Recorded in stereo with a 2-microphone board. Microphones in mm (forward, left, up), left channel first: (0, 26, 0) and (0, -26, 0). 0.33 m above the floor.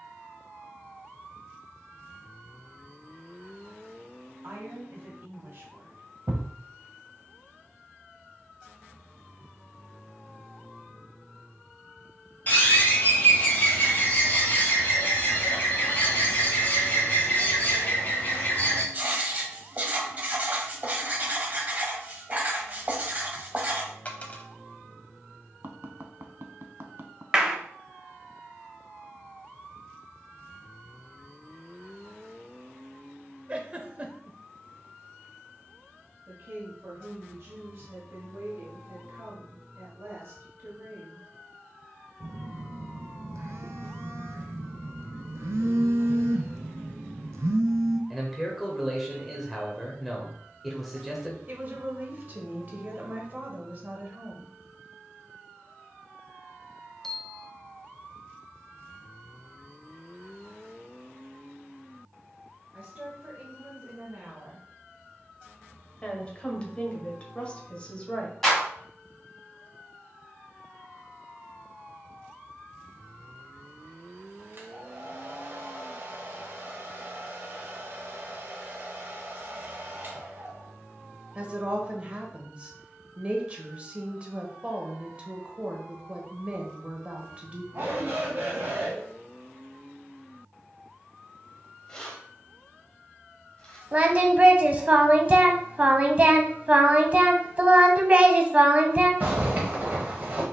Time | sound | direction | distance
4.4 | a woman speaking | 50° right (ahead or behind) | 1.9 m
6.3 | a thud | 55° right (ahead or behind) | 0.7 m
12.5 | a bird | 40° left (ahead or behind) | 2 m
18.9 | writing | 35° right (ahead or behind) | 1.1 m
24.1 | a dropped coin | 30° left (ahead or behind) | 0.8 m
25.6 | tapping | 50° right (ahead or behind) | 0.7 m
27.3 | a clap | 15° right (ahead or behind) | 0.8 m
33.5 | a giggle | 25° right (ahead or behind) | 0.7 m
36.3 | a woman speaking | 50° right (ahead or behind) | 1.3 m
42.2 | a phone buzzing | 80° right | 0.5 m
48.1 | a man speaking | centre (ahead or behind) | 0.8 m
51.5 | a woman speaking | 35° right (ahead or behind) | 1.1 m
57.0 | a bell | 10° left (ahead or behind) | 0.5 m
62.7 | a woman speaking | 20° right (ahead or behind) | 1.2 m
66.0 | a woman speaking | 25° left (ahead or behind) | 1.2 m
68.4 | a clap | 10° left (ahead or behind) | 2.5 m
74.5 | a hair dryer | 45° right (ahead or behind) | 1.0 m
81.3 | a woman speaking | 25° right (ahead or behind) | 1.1 m
87.7 | a shout | 45° right (ahead or behind) | 2 m
91.9 | keys jangling | 20° left (ahead or behind) | 1.1 m
93.9 | singing | 30° right (ahead or behind) | 0.6 m
99.2 | a zipper | 35° right (ahead or behind) | 1.5 m